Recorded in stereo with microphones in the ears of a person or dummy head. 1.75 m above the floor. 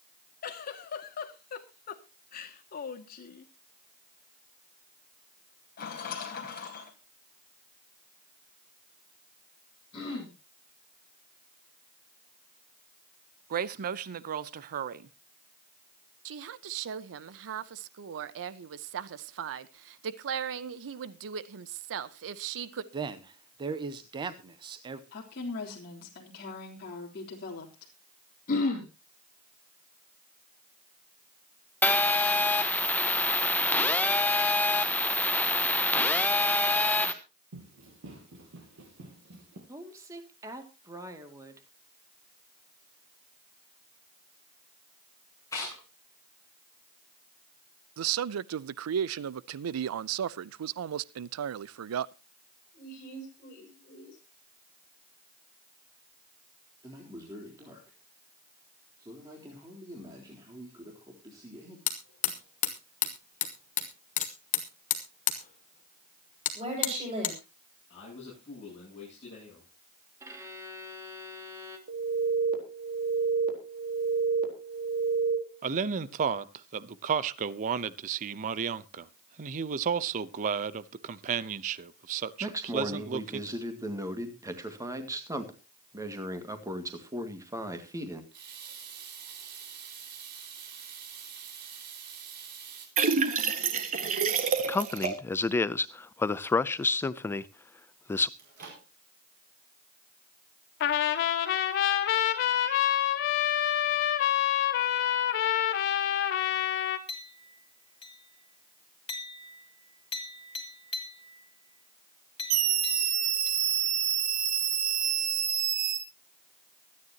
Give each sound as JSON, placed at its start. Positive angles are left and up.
{"t": 0.4, "sound": "a giggle", "side_deg": 45, "distance_m": 1.7}
{"t": 5.8, "sound": "a rattle", "side_deg": 50, "distance_m": 3.5}
{"t": 9.9, "sound": "throat clearing", "side_deg": 30, "distance_m": 10.0}
{"t": 13.5, "sound": "a woman speaking", "side_deg": -45, "distance_m": 0.8}
{"t": 16.2, "sound": "a woman speaking", "side_deg": -65, "distance_m": 1.0}
{"t": 22.9, "sound": "a man speaking", "side_deg": -20, "distance_m": 0.8}
{"t": 25.1, "sound": "a woman speaking", "side_deg": 50, "distance_m": 3.5}
{"t": 28.5, "sound": "throat clearing", "side_deg": 45, "distance_m": 6.0}
{"t": 31.8, "sound": "a phone buzzing", "side_deg": 10, "distance_m": 0.9}
{"t": 37.5, "sound": "running footsteps", "side_deg": -55, "distance_m": 3.0}
{"t": 39.7, "sound": "a woman speaking", "side_deg": -15, "distance_m": 2.5}
{"t": 45.5, "sound": "tearing paper", "side_deg": 20, "distance_m": 9.0}
{"t": 48.0, "sound": "a man speaking", "side_deg": -75, "distance_m": 0.5}
{"t": 52.7, "sound": "a woman speaking", "side_deg": 45, "distance_m": 8.0}
{"t": 56.8, "sound": "a man speaking", "side_deg": -20, "distance_m": 3.5}
{"t": 61.9, "sound": "hammering", "side_deg": 30, "distance_m": 0.9}
{"t": 66.5, "sound": "a woman speaking", "side_deg": -30, "distance_m": 7.0}
{"t": 67.9, "sound": "a man speaking", "side_deg": 35, "distance_m": 10.0}
{"t": 70.2, "sound": "a violin", "side_deg": -15, "distance_m": 2.0}
{"t": 71.9, "sound": "an alarm", "side_deg": -55, "distance_m": 4.0}
{"t": 75.6, "sound": "a man speaking", "side_deg": -40, "distance_m": 0.8}
{"t": 82.4, "sound": "a man speaking", "side_deg": -15, "distance_m": 1.8}
{"t": 88.3, "sound": "a running tap", "side_deg": -55, "distance_m": 4.0}
{"t": 93.0, "sound": "a splash", "side_deg": -40, "distance_m": 1.6}
{"t": 94.6, "sound": "a man speaking", "side_deg": 15, "distance_m": 0.5}
{"t": 98.4, "sound": "a microwave", "side_deg": -55, "distance_m": 4.5}
{"t": 100.8, "sound": "a trumpet", "side_deg": 50, "distance_m": 0.9}
{"t": 107.1, "sound": "a clink", "side_deg": 25, "distance_m": 1.7}
{"t": 112.5, "sound": "a scream", "side_deg": -85, "distance_m": 4.5}